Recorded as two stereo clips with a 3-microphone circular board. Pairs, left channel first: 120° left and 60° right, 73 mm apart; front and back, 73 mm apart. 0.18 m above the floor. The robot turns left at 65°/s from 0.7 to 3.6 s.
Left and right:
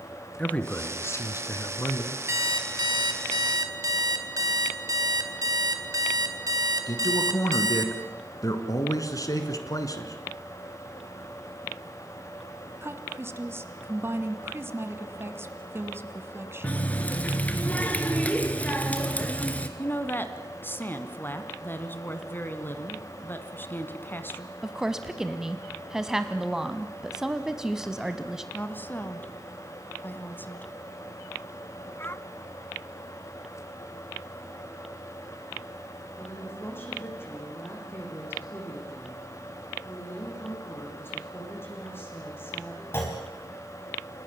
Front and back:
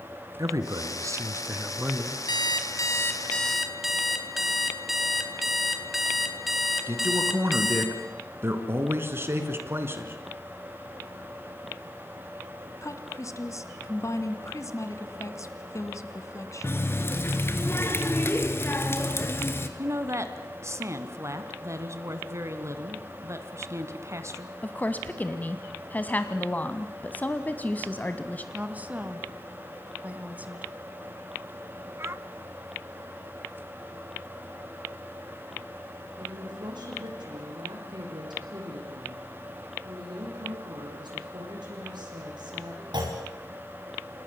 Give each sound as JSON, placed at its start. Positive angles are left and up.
{"t": 0.4, "sound": "a man speaking", "azimuth_deg": -175, "distance_m": 1.7}
{"t": 2.3, "sound": "an alarm clock", "azimuth_deg": -10, "distance_m": 2.0}
{"t": 6.9, "sound": "a man speaking", "azimuth_deg": 135, "distance_m": 2.5}
{"t": 12.8, "sound": "a woman speaking", "azimuth_deg": -20, "distance_m": 1.8}
{"t": 16.6, "sound": "a running tap", "azimuth_deg": 50, "distance_m": 1.8}
{"t": 19.8, "sound": "a woman speaking", "azimuth_deg": 165, "distance_m": 1.8}
{"t": 24.6, "sound": "a woman speaking", "azimuth_deg": 10, "distance_m": 1.1}
{"t": 28.5, "sound": "a woman speaking", "azimuth_deg": 140, "distance_m": 1.5}
{"t": 32.0, "sound": "a child speaking", "azimuth_deg": 155, "distance_m": 1.3}
{"t": 36.2, "sound": "a woman speaking", "azimuth_deg": 180, "distance_m": 8.0}
{"t": 42.9, "sound": "a clunk", "azimuth_deg": 180, "distance_m": 6.0}